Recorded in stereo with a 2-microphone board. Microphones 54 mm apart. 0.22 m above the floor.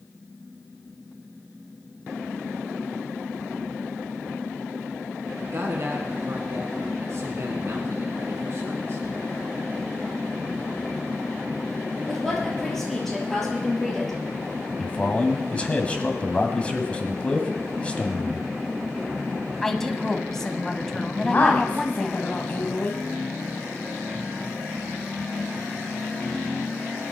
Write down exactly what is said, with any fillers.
Got it out of the front wall, cement mounted at both sides. With what a pretty speed, Chiphouse, we've been greeted. In falling, his head struck the rocky surface of the cliff, stunning him. I did hope, said Mother Turtle, that I might have one thing about you.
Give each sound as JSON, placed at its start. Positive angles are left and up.
{"t": 5.4, "sound": "a man speaking", "side_deg": -55, "distance_m": 1.7}
{"t": 12.1, "sound": "a woman speaking", "side_deg": 5, "distance_m": 5.0}
{"t": 14.8, "sound": "a man speaking", "side_deg": 25, "distance_m": 1.4}
{"t": 19.6, "sound": "a woman speaking", "side_deg": 10, "distance_m": 1.1}
{"t": 21.2, "sound": "a woman speaking", "side_deg": 35, "distance_m": 1.1}